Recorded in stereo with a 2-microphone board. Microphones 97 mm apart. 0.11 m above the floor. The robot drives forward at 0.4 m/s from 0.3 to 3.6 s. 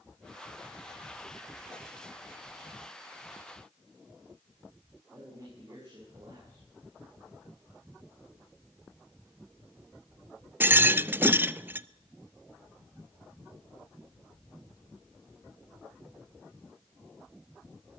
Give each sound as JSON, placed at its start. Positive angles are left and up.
{"t": 5.1, "sound": "a man speaking", "side_deg": -40, "distance_m": 9.5}
{"t": 10.6, "sound": "a rattle", "side_deg": -20, "distance_m": 0.5}